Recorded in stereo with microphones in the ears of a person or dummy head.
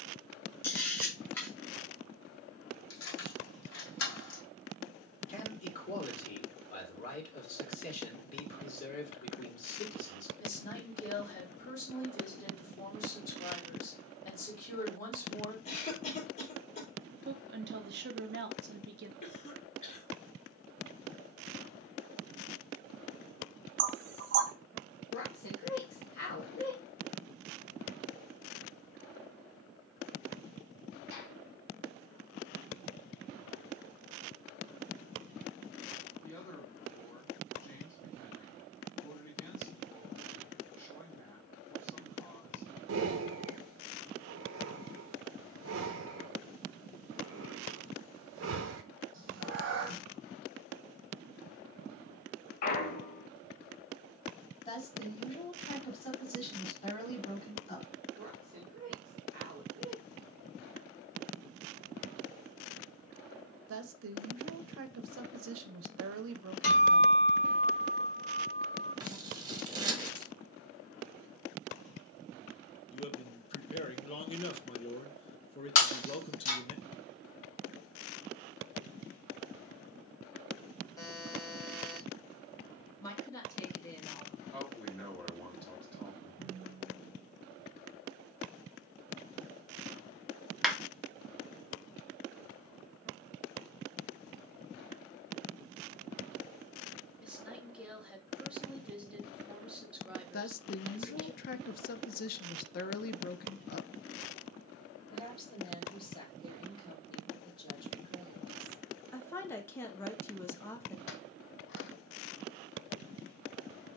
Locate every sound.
0.6 s a camera shutter: 10° left (ahead or behind), 1.1 m
2.9 s keys jangling: 80° left, 1.4 m
5.3 s a man speaking: 45° left (ahead or behind), 2 m
10.4 s a woman speaking: 40° left (ahead or behind), 2.5 m
15.7 s a cough: 45° left (ahead or behind), 2.5 m
17.2 s a woman speaking: 50° right (ahead or behind), 0.6 m
19.2 s a cough: 45° left (ahead or behind), 2 m
23.8 s knocking: 65° right (ahead or behind), 0.6 m
25.1 s a woman speaking: 60° left (ahead or behind), 1.2 m
31.1 s a gunshot: 60° left (ahead or behind), 1.7 m
36.2 s a man speaking: 15° left (ahead or behind), 1.4 m
42.9 s breathing: 70° right (ahead or behind), 0.7 m
49.1 s a cat meowing: 60° right (ahead or behind), 0.9 m
52.6 s a clunk: 50° left (ahead or behind), 0.8 m
54.6 s a woman speaking: 30° left (ahead or behind), 2.5 m
58.2 s a woman speaking: 45° right (ahead or behind), 0.8 m
63.7 s a woman speaking: 80° right, 0.7 m
66.6 s a guitar: 45° left (ahead or behind), 2.5 m
69.0 s scissors: 25° right (ahead or behind), 1.3 m
72.9 s a man speaking: 30° left (ahead or behind), 0.7 m
75.8 s breaking glass: 45° left (ahead or behind), 2.5 m
81.0 s a buzzer: 20° left (ahead or behind), 0.9 m
83.0 s a woman speaking: 20° left (ahead or behind), 1.9 m
84.5 s a man speaking: 5° left (ahead or behind), 1.9 m
86.2 s a ringtone: 40° left (ahead or behind), 1.2 m
90.6 s a clap: centre (ahead or behind), 1.0 m
97.2 s a woman speaking: 5° right (ahead or behind), 1.3 m
100.3 s a woman speaking: 50° left (ahead or behind), 0.5 m
105.1 s a woman speaking: 25° left (ahead or behind), 2 m
109.1 s a woman speaking: 15° left (ahead or behind), 0.5 m
111.1 s a clink: 70° left (ahead or behind), 0.7 m